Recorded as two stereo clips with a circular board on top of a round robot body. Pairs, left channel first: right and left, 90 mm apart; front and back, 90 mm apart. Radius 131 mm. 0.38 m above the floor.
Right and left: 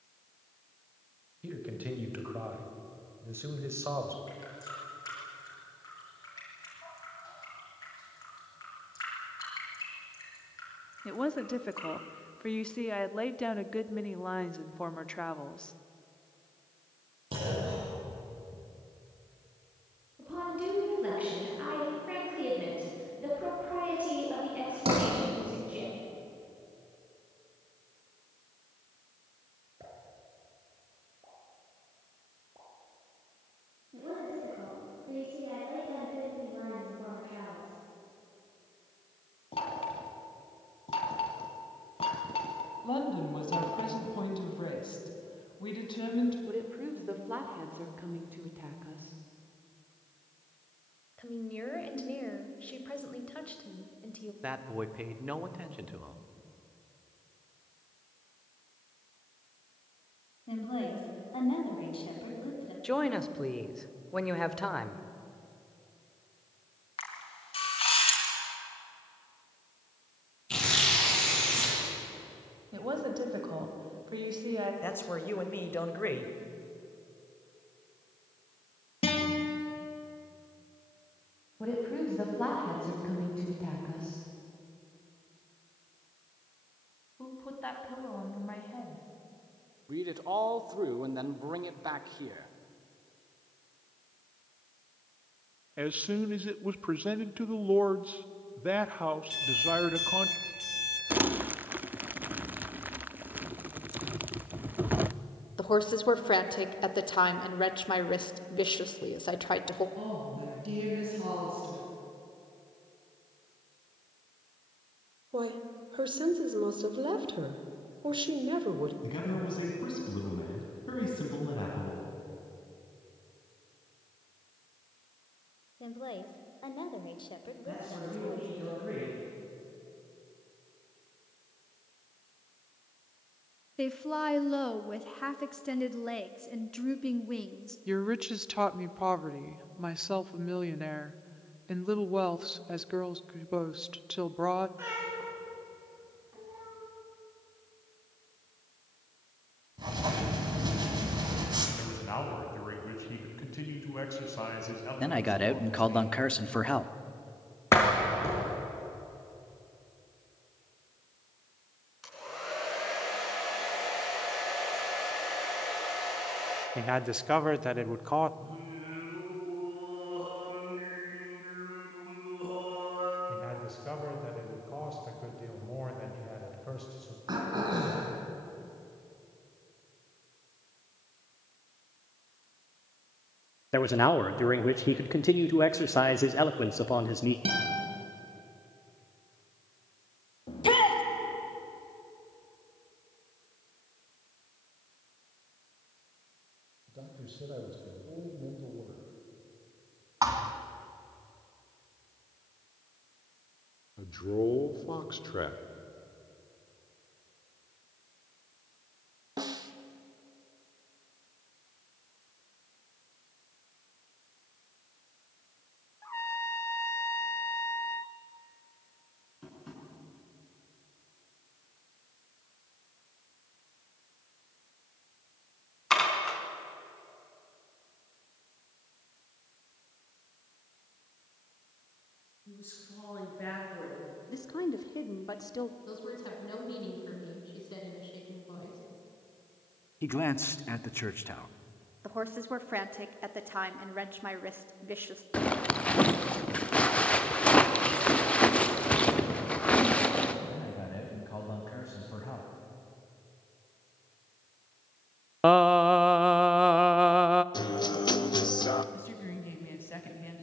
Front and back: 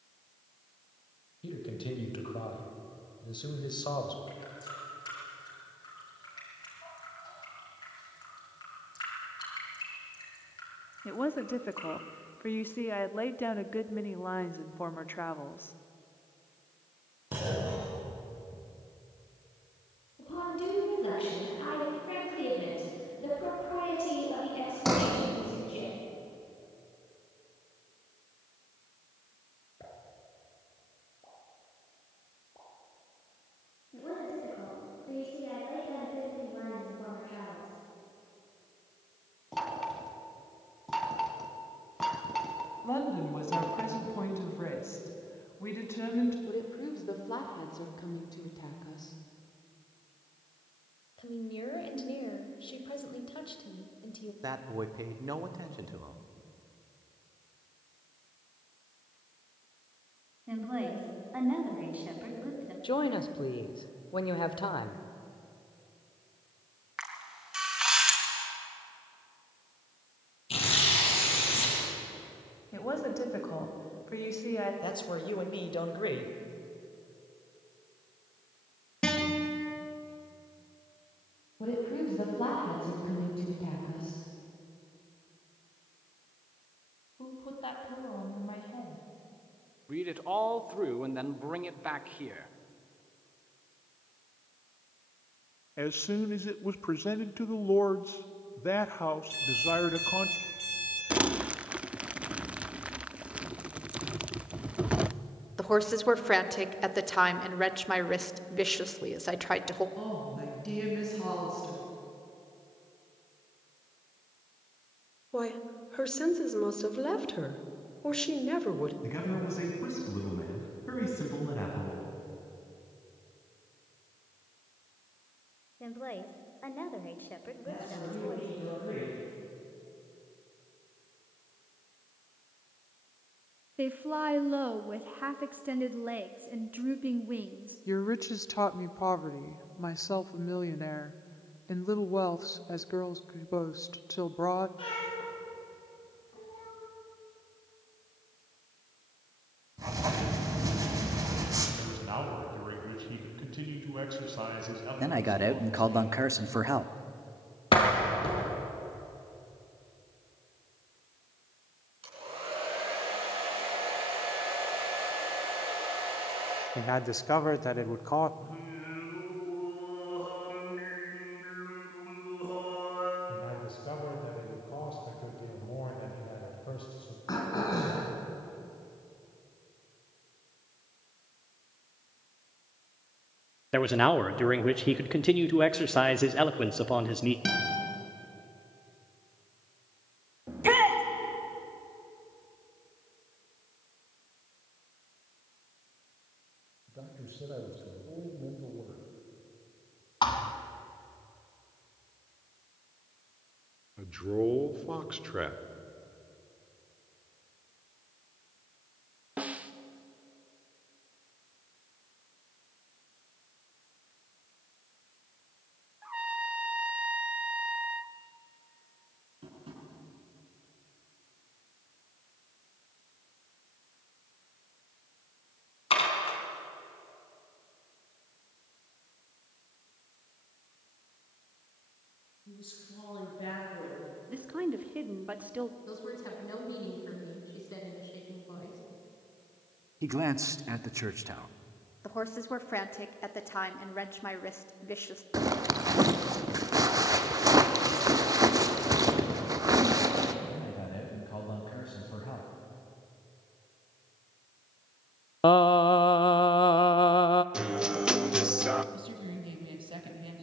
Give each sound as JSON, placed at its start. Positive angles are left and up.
{"t": 1.4, "sound": "a man speaking", "azimuth_deg": 15, "distance_m": 3.5}
{"t": 4.3, "sound": "a running tap", "azimuth_deg": -35, "distance_m": 7.5}
{"t": 11.1, "sound": "a woman speaking", "azimuth_deg": -25, "distance_m": 1.1}
{"t": 17.3, "sound": "a clunk", "azimuth_deg": 110, "distance_m": 9.0}
{"t": 20.2, "sound": "a woman speaking", "azimuth_deg": 15, "distance_m": 9.5}
{"t": 24.9, "sound": "a sliding door", "azimuth_deg": 85, "distance_m": 7.5}
{"t": 29.8, "sound": "a pop", "azimuth_deg": 45, "distance_m": 5.5}
{"t": 33.9, "sound": "a woman speaking", "azimuth_deg": 55, "distance_m": 7.0}
{"t": 39.5, "sound": "knocking", "azimuth_deg": -90, "distance_m": 3.0}
{"t": 42.8, "sound": "a woman speaking", "azimuth_deg": -60, "distance_m": 4.0}
{"t": 46.5, "sound": "a woman speaking", "azimuth_deg": 25, "distance_m": 2.0}
{"t": 51.2, "sound": "a woman speaking", "azimuth_deg": -15, "distance_m": 3.0}
{"t": 54.4, "sound": "a man speaking", "azimuth_deg": 160, "distance_m": 1.9}
{"t": 60.5, "sound": "a woman speaking", "azimuth_deg": -105, "distance_m": 5.0}
{"t": 62.8, "sound": "a man speaking", "azimuth_deg": -5, "distance_m": 1.5}
{"t": 67.0, "sound": "a camera shutter", "azimuth_deg": -95, "distance_m": 4.5}
{"t": 70.5, "sound": "tearing paper", "azimuth_deg": -5, "distance_m": 7.0}
{"t": 72.7, "sound": "a woman speaking", "azimuth_deg": 55, "distance_m": 3.5}
{"t": 74.8, "sound": "a man speaking", "azimuth_deg": -25, "distance_m": 2.5}
{"t": 79.0, "sound": "a guitar", "azimuth_deg": -80, "distance_m": 5.0}
{"t": 81.6, "sound": "a woman speaking", "azimuth_deg": -10, "distance_m": 4.0}
{"t": 87.2, "sound": "a woman speaking", "azimuth_deg": -15, "distance_m": 4.0}
{"t": 89.9, "sound": "a man speaking", "azimuth_deg": 110, "distance_m": 1.2}
{"t": 95.8, "sound": "a man speaking", "azimuth_deg": 30, "distance_m": 0.8}
{"t": 99.3, "sound": "an alarm clock", "azimuth_deg": 180, "distance_m": 8.5}
{"t": 101.1, "sound": "crumpling", "azimuth_deg": 125, "distance_m": 0.7}
{"t": 105.6, "sound": "a woman speaking", "azimuth_deg": -90, "distance_m": 1.5}
{"t": 110.0, "sound": "a woman speaking", "azimuth_deg": 85, "distance_m": 5.5}
{"t": 115.3, "sound": "a woman speaking", "azimuth_deg": 80, "distance_m": 2.0}
{"t": 119.0, "sound": "a man speaking", "azimuth_deg": -60, "distance_m": 4.5}
{"t": 125.8, "sound": "a woman speaking", "azimuth_deg": -70, "distance_m": 1.9}
{"t": 127.7, "sound": "a man speaking", "azimuth_deg": 15, "distance_m": 7.5}
{"t": 133.8, "sound": "a woman speaking", "azimuth_deg": -165, "distance_m": 1.2}
{"t": 137.9, "sound": "a woman speaking", "azimuth_deg": 10, "distance_m": 0.9}
{"t": 144.8, "sound": "a cat meowing", "azimuth_deg": 25, "distance_m": 7.0}
{"t": 149.8, "sound": "writing", "azimuth_deg": 130, "distance_m": 3.0}
{"t": 151.8, "sound": "a man speaking", "azimuth_deg": -145, "distance_m": 4.0}
{"t": 155.0, "sound": "a man speaking", "azimuth_deg": -160, "distance_m": 1.3}
{"t": 157.7, "sound": "a door slam", "azimuth_deg": -25, "distance_m": 6.0}
{"t": 162.0, "sound": "a hair dryer", "azimuth_deg": 180, "distance_m": 7.0}
{"t": 166.8, "sound": "a man speaking", "azimuth_deg": 15, "distance_m": 0.9}
{"t": 168.4, "sound": "singing", "azimuth_deg": 70, "distance_m": 5.0}
{"t": 173.3, "sound": "a man speaking", "azimuth_deg": 0, "distance_m": 3.5}
{"t": 177.3, "sound": "throat clearing", "azimuth_deg": 50, "distance_m": 5.0}
{"t": 183.7, "sound": "a man speaking", "azimuth_deg": -80, "distance_m": 0.9}
{"t": 187.4, "sound": "a guitar", "azimuth_deg": 90, "distance_m": 6.0}
{"t": 190.5, "sound": "a shout", "azimuth_deg": -115, "distance_m": 2.5}
{"t": 196.9, "sound": "a man speaking", "azimuth_deg": 120, "distance_m": 3.0}
{"t": 200.2, "sound": "a thud", "azimuth_deg": 35, "distance_m": 2.0}
{"t": 204.0, "sound": "a man speaking", "azimuth_deg": -100, "distance_m": 1.6}
{"t": 209.4, "sound": "a snare drum", "azimuth_deg": 110, "distance_m": 1.5}
{"t": 216.0, "sound": "a trumpet", "azimuth_deg": -120, "distance_m": 1.5}
{"t": 219.4, "sound": "tapping", "azimuth_deg": -175, "distance_m": 6.5}
{"t": 225.9, "sound": "dishes clattering", "azimuth_deg": -5, "distance_m": 4.0}
{"t": 232.5, "sound": "a woman speaking", "azimuth_deg": -25, "distance_m": 8.5}
{"t": 234.3, "sound": "a woman speaking", "azimuth_deg": -115, "distance_m": 1.4}
{"t": 235.9, "sound": "a woman speaking", "azimuth_deg": -50, "distance_m": 6.0}
{"t": 240.0, "sound": "a man speaking", "azimuth_deg": -140, "distance_m": 1.2}
{"t": 242.0, "sound": "a woman speaking", "azimuth_deg": 40, "distance_m": 1.6}
{"t": 245.3, "sound": "a zipper", "azimuth_deg": -160, "distance_m": 1.5}
{"t": 250.5, "sound": "a man speaking", "azimuth_deg": -35, "distance_m": 3.0}
{"t": 255.4, "sound": "singing", "azimuth_deg": 10, "distance_m": 0.6}
{"t": 257.5, "sound": "a guitar", "azimuth_deg": -100, "distance_m": 1.0}
{"t": 258.9, "sound": "a woman speaking", "azimuth_deg": -155, "distance_m": 3.5}